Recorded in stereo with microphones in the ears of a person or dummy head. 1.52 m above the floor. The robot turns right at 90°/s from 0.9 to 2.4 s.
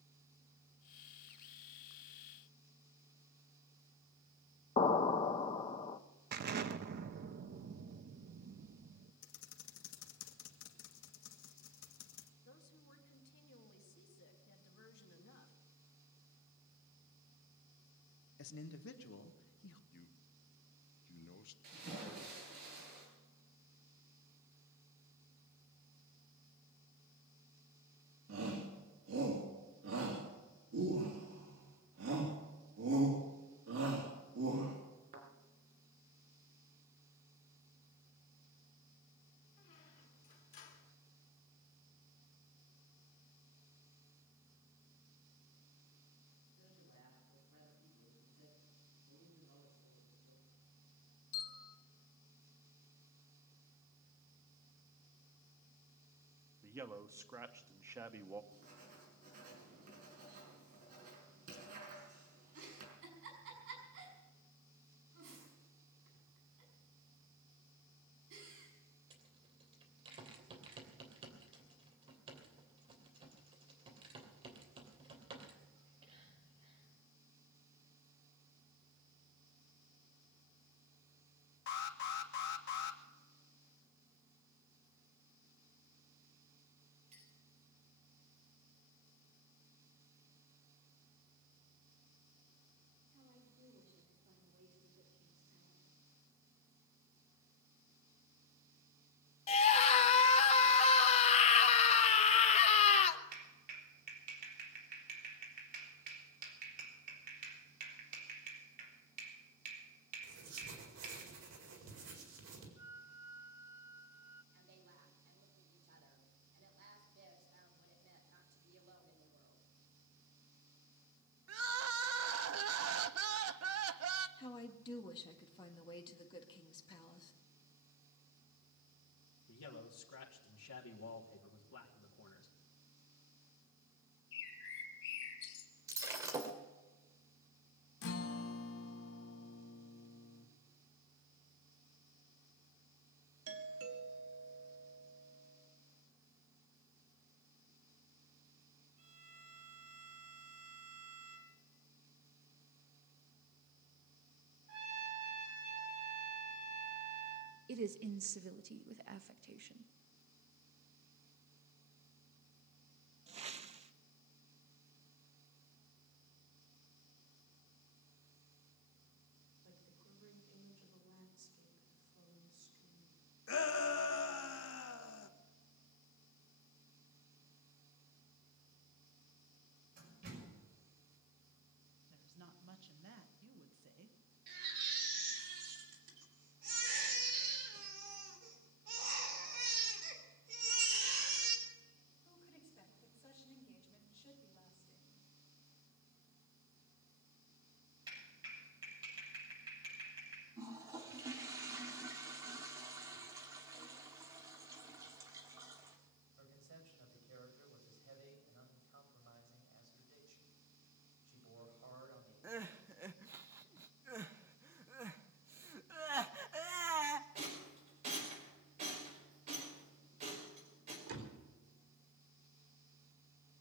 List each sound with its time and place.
4.8 s an explosion: 30° left (ahead or behind), 0.7 m
6.3 s an explosion: 50° right (ahead or behind), 0.8 m
9.2 s typing on a keyboard: 75° left (ahead or behind), 1.6 m
12.4 s a woman speaking: 65° left (ahead or behind), 2.5 m
18.4 s a man speaking: 70° left (ahead or behind), 1.4 m
19.9 s a man speaking: 55° left (ahead or behind), 1.0 m
21.6 s a splash: 55° right (ahead or behind), 9 m
28.3 s a shout: 80° right, 3 m
35.1 s a thud: 50° right (ahead or behind), 3.5 m
39.6 s a squeak: 40° left (ahead or behind), 1.6 m
46.6 s a man speaking: 75° right (ahead or behind), 9.5 m
51.3 s a bell: 60° left (ahead or behind), 2.5 m
56.6 s a man speaking: 10° right (ahead or behind), 0.8 m
58.5 s writing: 50° right (ahead or behind), 5.5 m
62.5 s a giggle: 75° right (ahead or behind), 6 m
69.1 s a rattle: 30° right (ahead or behind), 3 m
75.8 s whispering: 35° right (ahead or behind), 8.5 m
81.7 s an alarm: 60° left (ahead or behind), 1.5 m
87.1 s a clink: 40° right (ahead or behind), 5.5 m
93.1 s a woman speaking: 50° right (ahead or behind), 4 m
99.5 s a scream: 40° left (ahead or behind), 1.2 m
103.3 s a clap: 50° right (ahead or behind), 3.5 m
110.2 s writing: 90° right, 4.5 m
112.8 s a flute: 15° right (ahead or behind), 1.4 m
114.5 s a woman speaking: 60° right (ahead or behind), 6 m
121.5 s crying: 80° right, 0.8 m
124.4 s a woman speaking: 25° left (ahead or behind), 1.9 m
129.5 s a man speaking: 85° left, 1.8 m
134.3 s a bird: 65° left (ahead or behind), 3 m
135.9 s breaking glass: 15° right (ahead or behind), 2 m
138.0 s a guitar: 65° left (ahead or behind), 1.2 m
143.5 s a doorbell: 75° right (ahead or behind), 2 m
149.0 s a violin: 40° right (ahead or behind), 3 m
154.7 s a trumpet: 60° right (ahead or behind), 9 m
157.7 s a woman speaking: 50° right (ahead or behind), 0.8 m
163.3 s a whoosh: 30° right (ahead or behind), 0.5 m
169.6 s a woman speaking: 80° right, 3 m
173.5 s a shout: 85° left, 1.7 m
180.0 s a door slam: 55° right (ahead or behind), 6.5 m
182.1 s a woman speaking: 65° right (ahead or behind), 1.6 m
184.5 s a baby crying: 55° right (ahead or behind), 3.5 m
192.2 s a woman speaking: 20° left (ahead or behind), 6 m
198.1 s a clap: 25° right (ahead or behind), 7 m
200.6 s a toilet flushing: 20° right (ahead or behind), 1.9 m
206.4 s a man speaking: 85° right, 6.5 m
212.4 s crying: 15° right (ahead or behind), 0.6 m
217.3 s a rattle: 40° right (ahead or behind), 5.5 m
221.1 s a door slam: 85° right, 4 m